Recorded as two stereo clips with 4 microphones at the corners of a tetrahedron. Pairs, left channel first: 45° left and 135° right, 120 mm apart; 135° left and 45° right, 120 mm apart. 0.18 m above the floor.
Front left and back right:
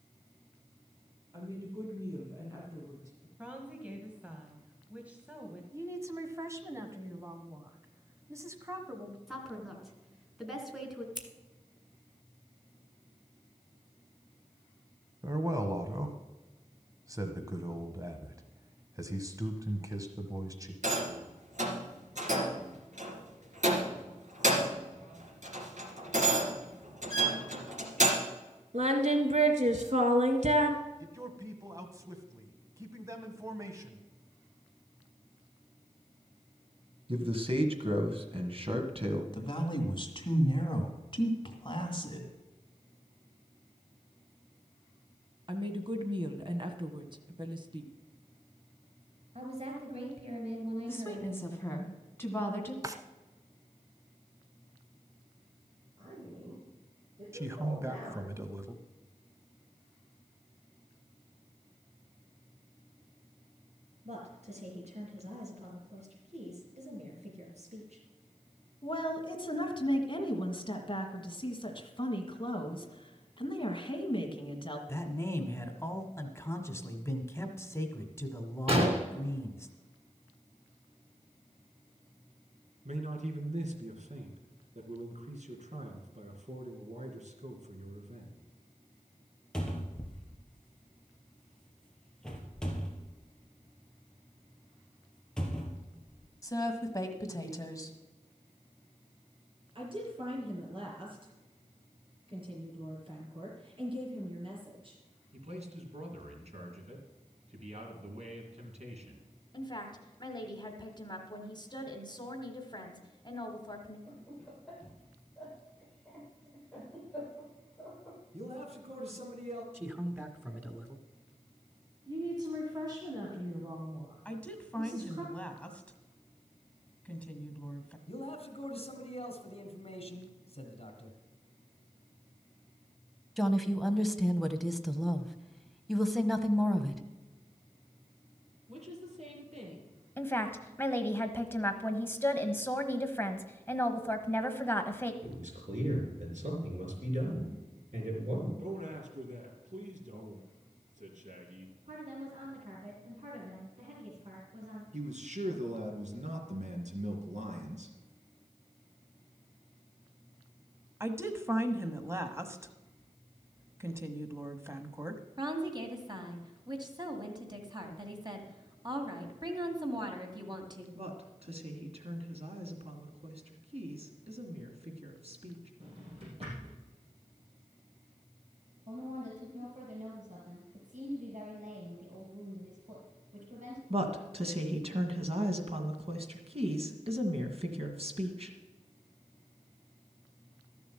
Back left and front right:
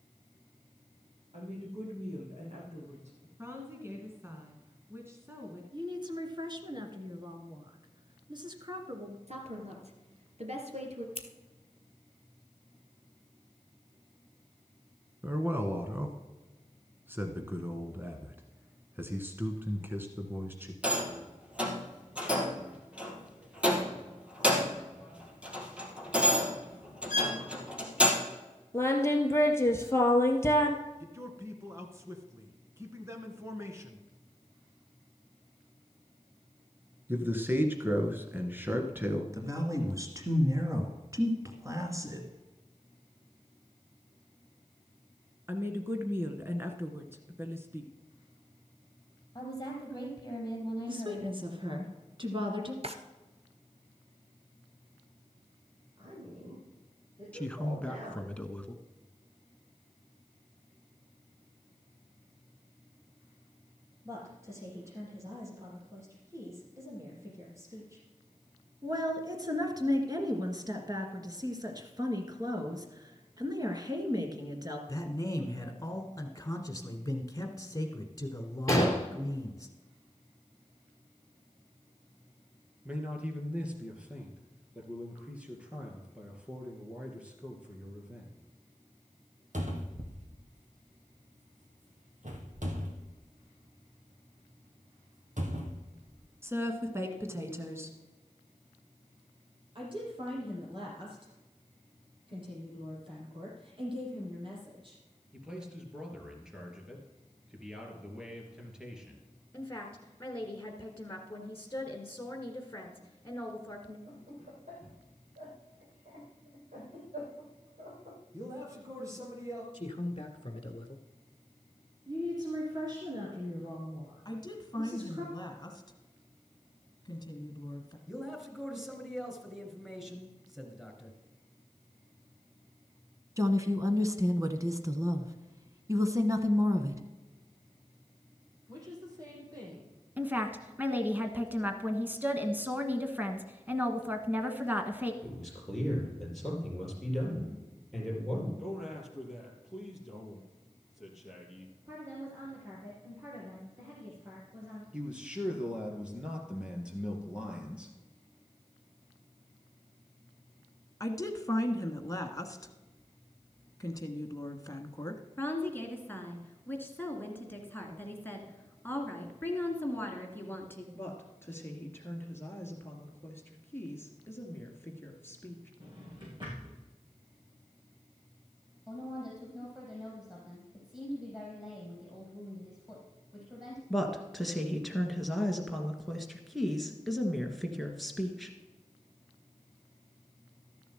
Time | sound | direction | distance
1.3 | a woman speaking | 70° right | 6 m
3.4 | a woman speaking | 75° right | 1.7 m
5.7 | a woman speaking | 75° right | 1.4 m
9.3 | a woman speaking | 50° right | 3 m
11.2 | scissors | 175° left | 1.3 m
15.2 | a man speaking | 100° right | 1.1 m
20.8 | a rattle | 125° right | 2.5 m
27.1 | a violin | 100° right | 6 m
28.7 | singing | 155° right | 1.4 m
31.0 | a man speaking | 90° right | 1.6 m
37.1 | a man speaking | 115° right | 1.6 m
39.3 | a man speaking | 10° left | 2 m
45.5 | a woman speaking | 105° right | 1.4 m
49.4 | a woman speaking | 165° right | 4 m
50.9 | a woman speaking | 20° right | 2.5 m
52.8 | a drawer | 75° right | 0.9 m
56.0 | a man speaking | 90° right | 6.5 m
57.3 | a man speaking | 160° right | 1.0 m
64.0 | a woman speaking | 110° right | 4.5 m
68.8 | a woman speaking | 5° left | 1.8 m
74.9 | a man speaking | 100° left | 1.3 m
78.7 | an explosion | 165° right | 3 m
82.8 | a man speaking | 125° right | 2.5 m
89.5 | a cupboard door | 40° right | 2.5 m
96.4 | a woman speaking | 5° left | 1.6 m
99.8 | a woman speaking | 90° right | 5.5 m
105.3 | a man speaking | 130° right | 2.5 m
109.5 | a woman speaking | 80° left | 1.3 m
114.1 | laughter | 40° right | 5.5 m
118.3 | a man speaking | 110° right | 3.5 m
119.7 | a man speaking | 160° left | 1.4 m
122.1 | a woman speaking | 90° right | 2 m
124.2 | a woman speaking | 120° left | 1.7 m
128.1 | a man speaking | 45° left | 2.5 m
133.4 | a woman speaking | 45° right | 1.1 m
138.7 | a woman speaking | 105° right | 4.5 m
140.2 | a woman speaking | straight ahead | 1.1 m
145.2 | a man speaking | 135° right | 4 m
148.6 | a man speaking | 130° right | 3 m
151.8 | a woman speaking | 115° right | 3 m
154.9 | a man speaking | 125° right | 2.5 m
161.0 | a woman speaking | 170° left | 1.1 m
165.4 | a woman speaking | 160° right | 2.0 m
170.9 | a woman speaking | 155° right | 2 m
175.8 | a drawer | 95° right | 6 m
178.9 | a woman speaking | 125° right | 4.5 m
183.9 | a woman speaking | 135° right | 1.9 m